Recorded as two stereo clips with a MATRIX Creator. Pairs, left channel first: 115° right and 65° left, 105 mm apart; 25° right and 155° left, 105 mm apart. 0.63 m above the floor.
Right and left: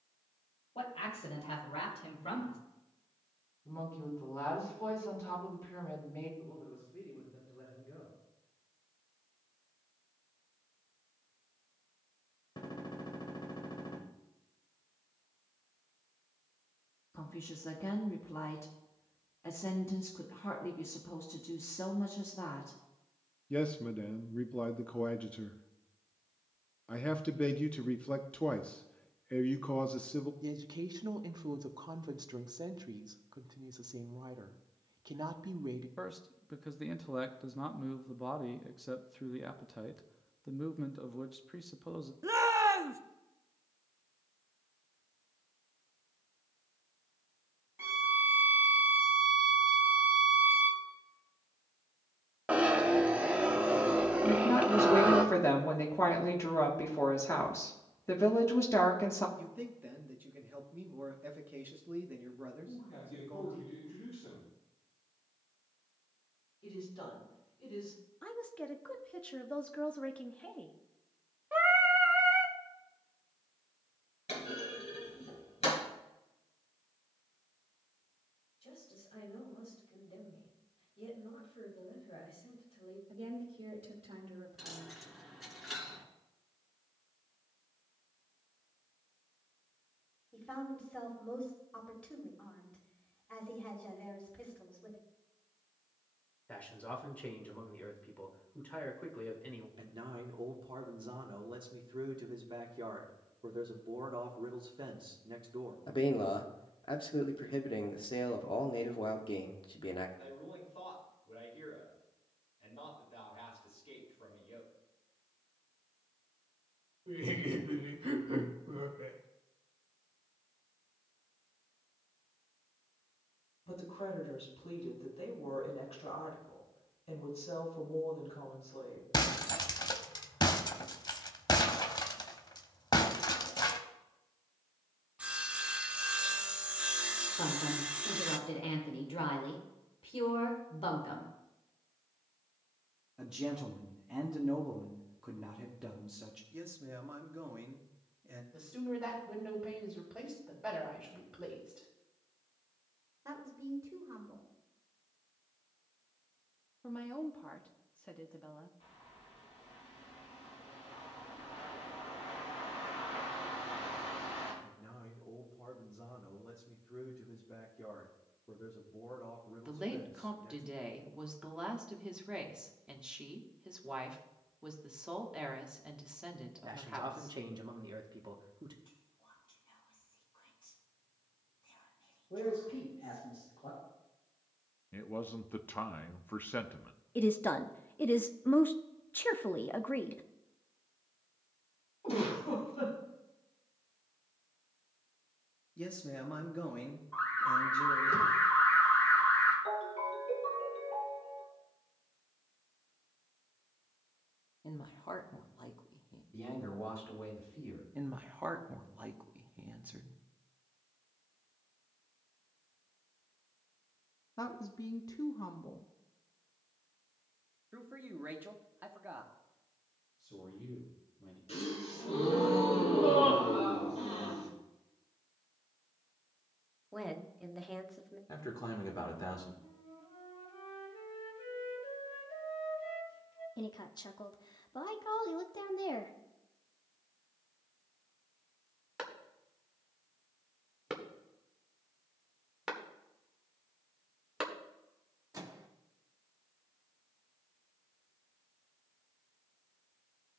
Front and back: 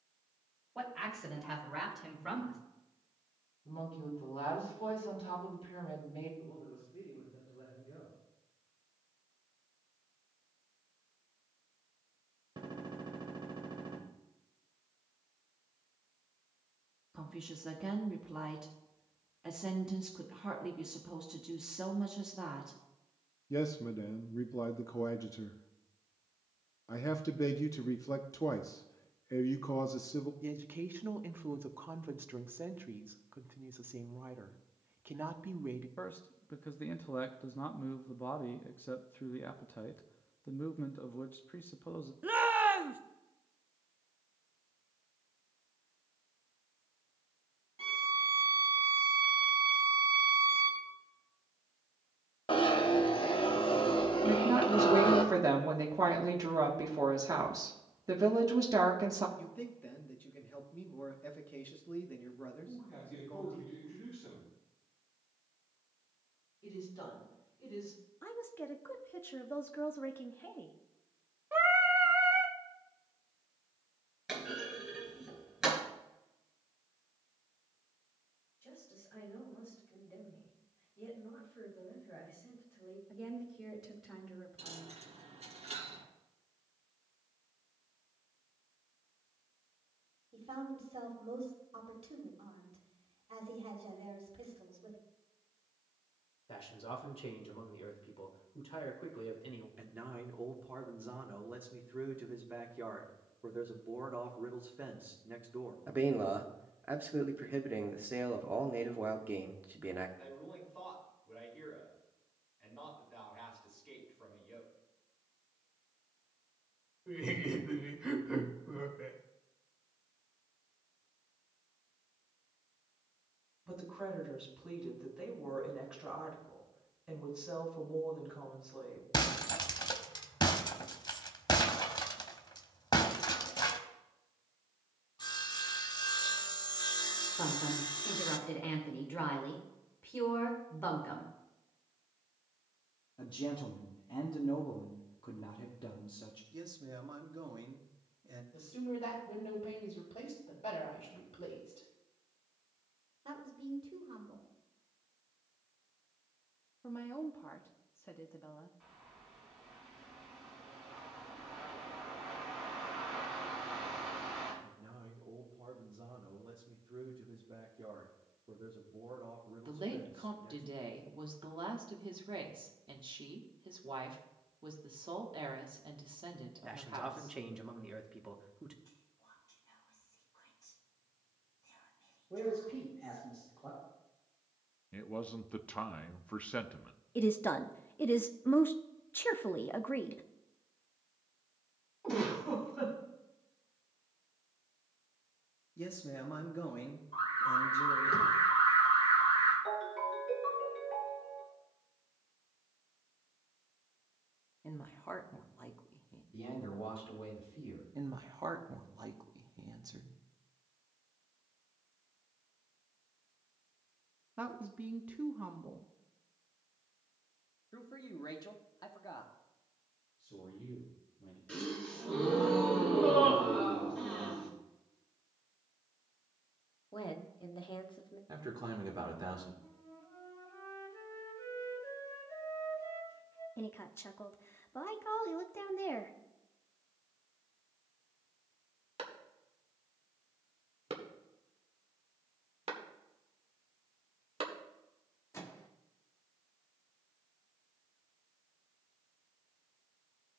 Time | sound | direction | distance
0.8 | a man speaking | 115° right | 3.5 m
3.6 | a woman speaking | 50° right | 4.5 m
6.4 | a man speaking | 50° right | 4.5 m
12.6 | a gunshot | 160° right | 1.9 m
17.1 | a woman speaking | 125° right | 1.1 m
23.5 | a man speaking | 45° right | 0.6 m
30.4 | a woman speaking | 95° left | 0.7 m
36.0 | a man speaking | 20° right | 0.5 m
42.2 | a shout | 95° left | 0.6 m
47.8 | a violin | 135° left | 1.6 m
52.5 | a zipper | 5° right | 0.8 m
54.2 | a woman speaking | 165° right | 1.5 m
59.4 | a man speaking | 25° left | 1.2 m
62.7 | a man speaking | 100° right | 4.5 m
66.6 | a woman speaking | 75° right | 5 m
68.2 | a woman speaking | 50° right | 0.9 m
71.5 | singing | 120° left | 1.1 m
74.3 | a clunk | 115° right | 4.5 m
78.6 | a woman speaking | 90° right | 4.5 m
83.1 | a woman speaking | 70° left | 2.5 m
84.6 | a dropped coin | 155° left | 2 m
90.3 | a woman speaking | 165° left | 3 m
96.5 | a man speaking | 40° right | 2.0 m
99.8 | a man speaking | 90° left | 1.6 m
105.9 | a man speaking | 135° right | 1.1 m
110.2 | a man speaking | 100° right | 5 m
117.1 | laughter | 75° left | 2.5 m
123.7 | a woman speaking | 120° right | 4 m
129.1 | breaking glass | 65° right | 0.8 m
135.2 | sawing | 5° right | 0.7 m
137.4 | a woman speaking | 90° right | 1.7 m
143.2 | a man speaking | 15° right | 1.0 m
146.5 | a man speaking | 125° left | 1.1 m
148.5 | a woman speaking | 20° right | 2.5 m
153.2 | a woman speaking | 130° left | 2 m
156.8 | a woman speaking | 50° right | 0.9 m
158.8 | a bird | 110° right | 4 m
164.6 | a man speaking | 175° left | 1.7 m
169.7 | a woman speaking | 145° left | 1.4 m
176.7 | a man speaking | 80° left | 1.3 m
178.8 | whispering | 75° right | 4.5 m
182.3 | a man speaking | 105° right | 4 m
184.9 | a man speaking | 75° right | 0.5 m
187.2 | a woman speaking | 65° right | 0.5 m
192.0 | a giggle | 105° right | 4 m
195.8 | a man speaking | 55° right | 1.0 m
197.1 | an alarm | 45° right | 4 m
199.7 | a ringtone | 110° right | 3.5 m
204.6 | a woman speaking | 85° right | 0.8 m
206.3 | a man speaking | 50° right | 4 m
207.9 | a woman speaking | 135° left | 0.8 m
214.4 | a woman speaking | 135° right | 0.7 m
217.7 | a man speaking | 5° left | 1.2 m
220.2 | a man speaking | 55° right | 3 m
221.5 | a gasp | 100° right | 4.5 m
226.9 | a woman speaking | 20° right | 1.0 m
228.3 | a man speaking | 160° right | 1.8 m
229.6 | a flute | 85° right | 1.9 m
233.6 | a woman speaking | 80° right | 0.7 m
239.0 | a clap | 150° left | 1.5 m
245.3 | a microwave | 30° left | 1.2 m